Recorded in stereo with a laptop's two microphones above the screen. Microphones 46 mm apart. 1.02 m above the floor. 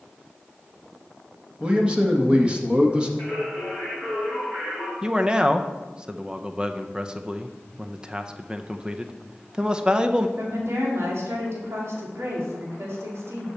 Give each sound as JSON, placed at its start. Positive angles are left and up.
{"t": 1.6, "sound": "a man speaking", "side_deg": -25, "distance_m": 1.7}
{"t": 3.2, "sound": "singing", "side_deg": -30, "distance_m": 3.5}
{"t": 5.0, "sound": "a man speaking", "side_deg": -20, "distance_m": 0.5}
{"t": 10.4, "sound": "a woman speaking", "side_deg": -80, "distance_m": 2.0}